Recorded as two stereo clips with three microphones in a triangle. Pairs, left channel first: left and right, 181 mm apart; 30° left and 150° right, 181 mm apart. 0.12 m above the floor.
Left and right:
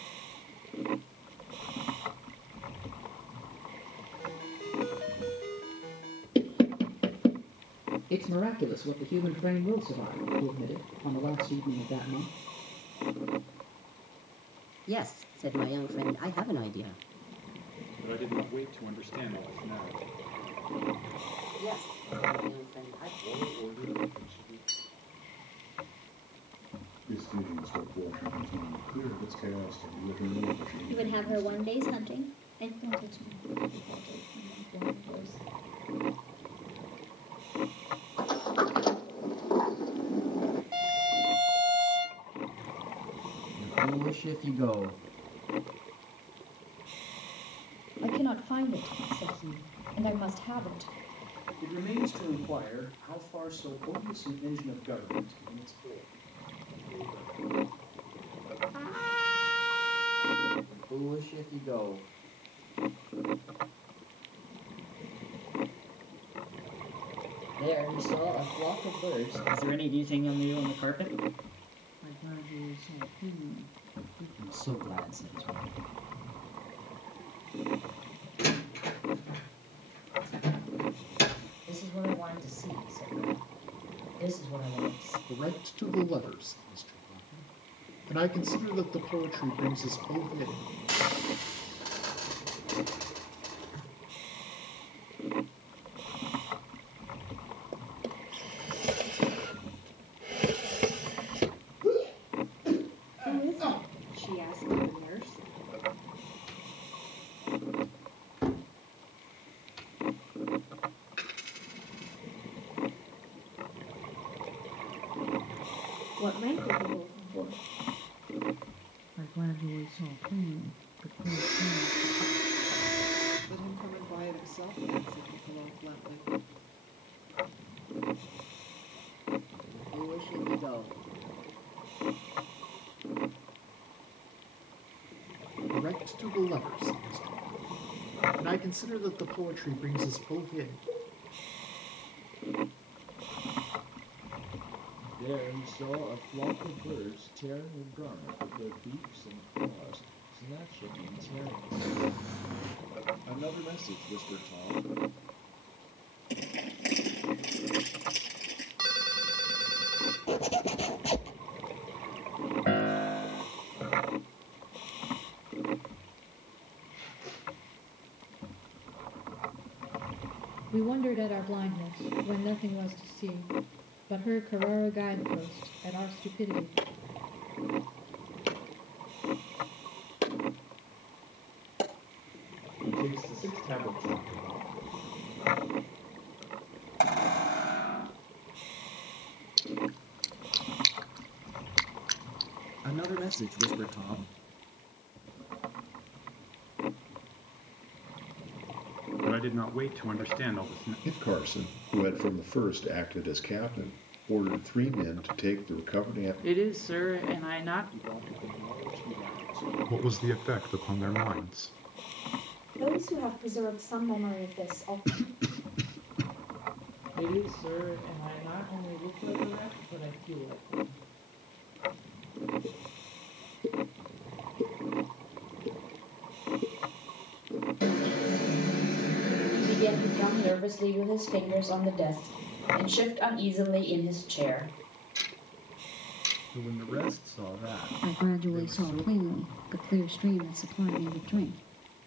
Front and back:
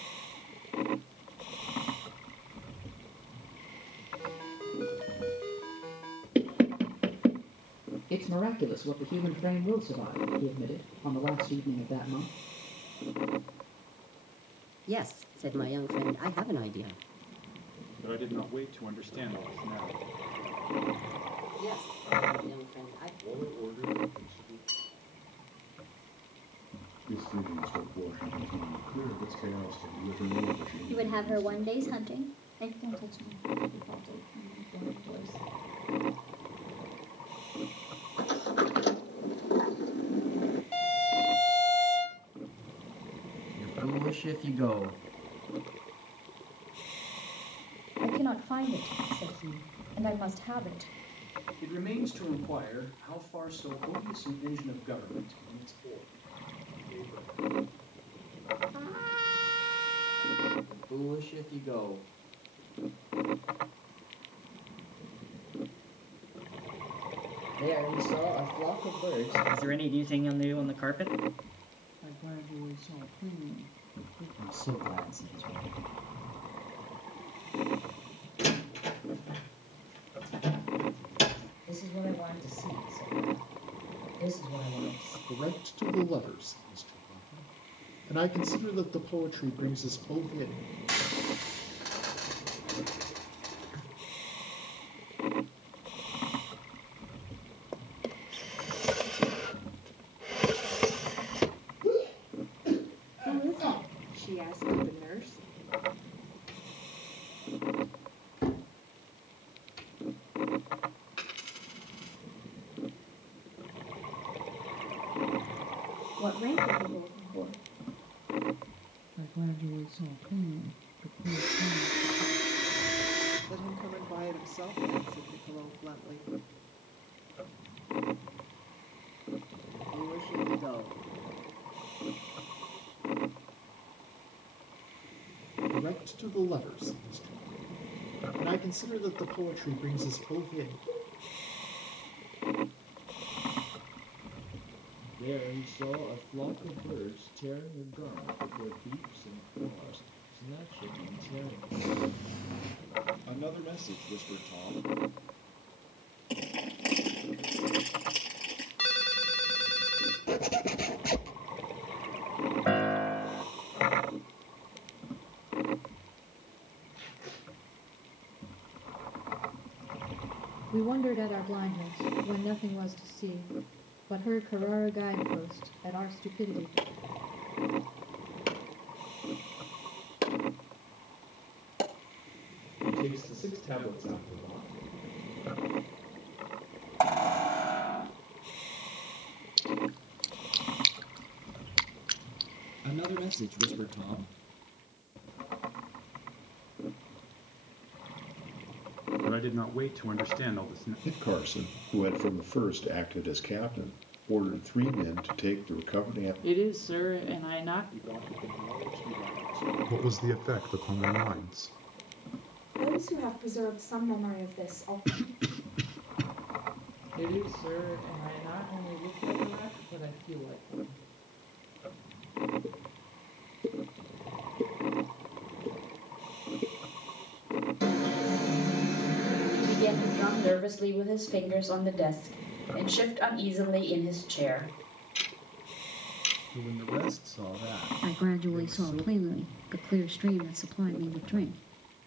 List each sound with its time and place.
4.2 s a ringtone: 105° left, 4.5 m
6.3 s knocking: 135° left, 1.0 m
8.1 s a woman speaking: 60° left, 2.5 m
14.9 s a woman speaking: 150° left, 1.3 m
18.0 s a man speaking: 85° left, 3 m
21.6 s a woman speaking: 15° left, 4.5 m
23.2 s a man speaking: 140° left, 2.5 m
24.7 s a bell: 100° left, 5 m
27.1 s a man speaking: 65° left, 5 m
30.9 s a woman speaking: 140° left, 2.5 m
32.8 s a woman speaking: 60° left, 5 m
38.2 s a sliding door: 25° left, 0.8 m
40.7 s a violin: 25° right, 1.5 m
43.6 s a man speaking: 70° right, 1.4 m
48.0 s a woman speaking: 140° left, 3 m
51.6 s a man speaking: 20° left, 5 m
55.8 s a man speaking: 20° left, 8.5 m
58.7 s a trumpet: 170° left, 0.5 m
60.7 s a man speaking: 20° left, 3.5 m
67.6 s a man speaking: 40° left, 2.5 m
69.5 s a man speaking: 105° left, 1.5 m
72.0 s a woman speaking: 80° left, 5 m
74.4 s a man speaking: 20° right, 2.5 m
78.4 s a door slam: 75° left, 3 m
81.7 s a man speaking: straight ahead, 6 m
85.3 s a man speaking: 50° left, 2.0 m
90.9 s frying: 25° left, 8 m
97.7 s a drawer: 60° right, 0.7 m
101.8 s a shout: straight ahead, 6 m
103.2 s a woman speaking: 130° left, 3 m
104.7 s a cupboard door: straight ahead, 1.6 m
111.2 s a dropped coin: 90° left, 5.5 m
116.2 s a woman speaking: 35° left, 4 m
119.2 s a woman speaking: 175° left, 2.0 m
121.2 s a blender: 25° left, 4.5 m
123.5 s a woman speaking: 125° left, 3 m
129.7 s a man speaking: 80° left, 1.8 m
135.7 s a man speaking: 10° left, 1.9 m
140.9 s a cowbell: 5° left, 9 m
145.2 s a man speaking: 25° right, 2.5 m
151.7 s footsteps: 20° right, 3.5 m; by 152.8 s 15° right, 4 m
153.3 s a man speaking: 65° left, 2 m
156.3 s crushing: 90° left, 5.5 m
158.8 s a ringtone: 25° right, 1.7 m
160.3 s a zipper: 45° left, 0.6 m
162.7 s a piano: 105° left, 5 m
166.9 s tape being pulled: 15° left, 7 m
170.7 s a woman speaking: 95° left, 3 m
176.8 s chopping: 50° left, 1.6 m
182.8 s a man speaking: 10° left, 3.5 m
184.8 s a squeak: 100° left, 5.5 m
189.6 s a splash: 130° right, 0.5 m
192.8 s a man speaking: 155° right, 1.4 m
199.2 s a man speaking: 25° left, 1.3 m
201.1 s a man speaking: 65° left, 2 m
206.4 s a woman speaking: 10° left, 1.3 m
207.9 s a man speaking: 80° left, 4.5 m
209.9 s a man speaking: 170° left, 1.2 m
212.8 s a woman speaking: 15° left, 7 m
215.1 s a cough: 130° left, 1.7 m
217.2 s a woman speaking: 40° left, 3.5 m
222.6 s a pop: 85° left, 5.5 m
227.8 s an alarm: 55° left, 4 m
229.5 s a woman speaking: 30° left, 9.5 m
235.2 s ticking: 25° right, 1.1 m
236.5 s a man speaking: 150° right, 1.5 m
238.0 s a woman speaking: 130° left, 1.4 m